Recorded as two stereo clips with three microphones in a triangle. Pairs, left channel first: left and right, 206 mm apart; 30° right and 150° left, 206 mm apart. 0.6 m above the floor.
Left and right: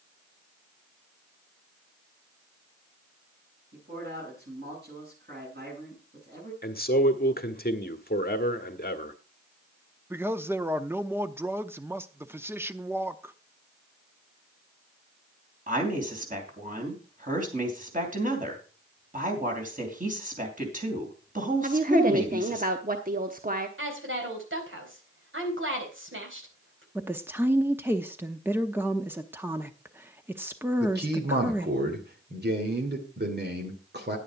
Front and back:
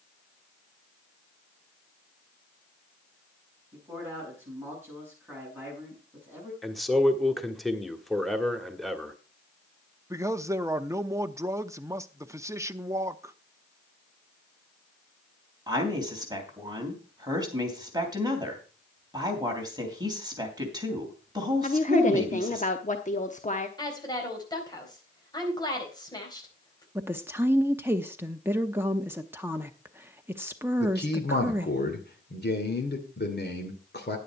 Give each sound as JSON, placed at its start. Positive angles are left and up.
{"t": 3.7, "sound": "a man speaking", "azimuth_deg": -130, "distance_m": 6.0}
{"t": 6.6, "sound": "a man speaking", "azimuth_deg": 60, "distance_m": 1.3}
{"t": 10.1, "sound": "a man speaking", "azimuth_deg": -150, "distance_m": 0.6}
{"t": 15.7, "sound": "a woman speaking", "azimuth_deg": -140, "distance_m": 3.5}
{"t": 21.6, "sound": "a woman speaking", "azimuth_deg": -65, "distance_m": 1.0}
{"t": 23.8, "sound": "a woman speaking", "azimuth_deg": -100, "distance_m": 4.0}
{"t": 26.9, "sound": "a woman speaking", "azimuth_deg": -150, "distance_m": 0.7}
{"t": 30.8, "sound": "a man speaking", "azimuth_deg": -60, "distance_m": 2.5}